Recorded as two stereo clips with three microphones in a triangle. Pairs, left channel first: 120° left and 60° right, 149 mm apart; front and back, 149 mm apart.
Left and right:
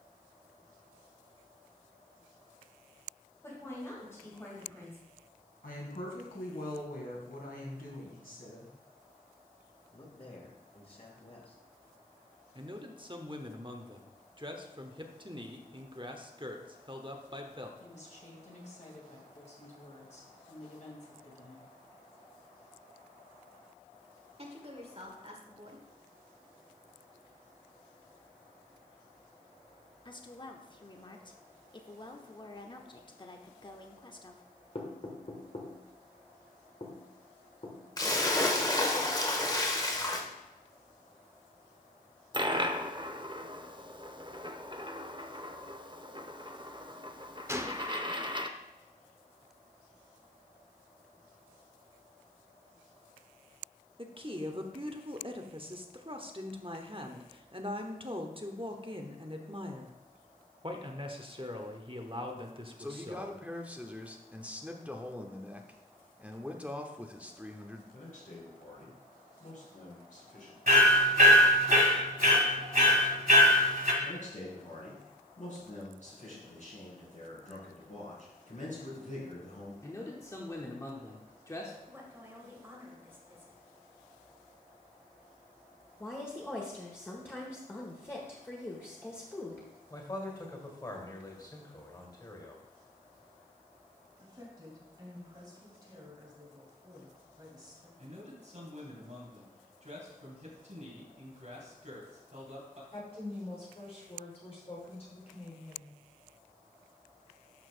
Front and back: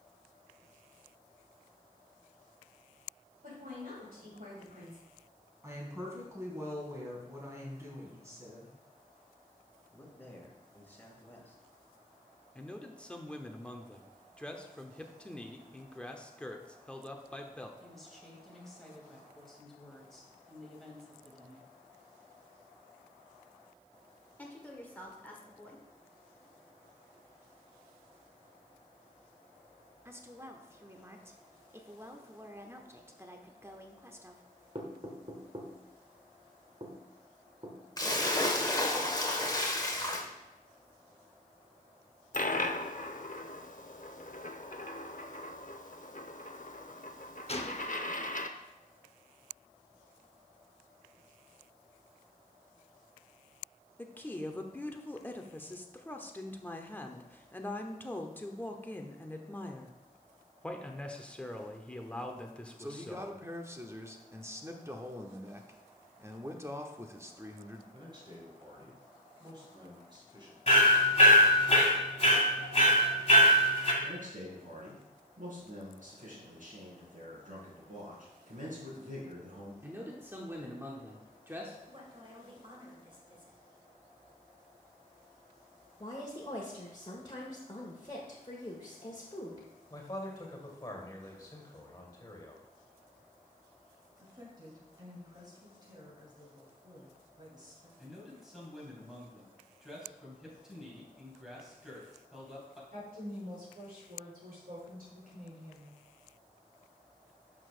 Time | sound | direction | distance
3.4 | a woman speaking | 170° right | 3 m
5.6 | a woman speaking | 110° left | 3 m
9.9 | a man speaking | 75° left | 1.9 m
12.6 | a man speaking | 75° right | 0.9 m
17.8 | a woman speaking | 90° left | 2.5 m
24.4 | a woman speaking | 75° right | 1.7 m
30.1 | a woman speaking | 125° left | 0.8 m
34.8 | knocking | 145° left | 1.4 m
38.0 | a splash | 60° left | 1.1 m
42.3 | a dropped coin | 5° right | 0.6 m
47.5 | a gunshot | 5° left | 0.6 m
54.0 | a woman speaking | 70° right | 0.9 m
60.6 | a man speaking | 75° right | 1.0 m
62.8 | a man speaking | 130° right | 0.8 m
67.9 | a man speaking | 130° left | 2.5 m
70.7 | hammering | 45° right | 2.0 m
74.0 | a man speaking | 155° left | 4 m
79.8 | a man speaking | 135° left | 1.0 m
81.9 | a woman speaking | 130° right | 2.5 m
86.0 | a woman speaking | 50° left | 1.3 m
89.9 | a man speaking | 60° left | 2.5 m
94.2 | a woman speaking | 120° right | 3 m
98.0 | a man speaking | 90° right | 3 m
102.9 | a woman speaking | 160° left | 4.5 m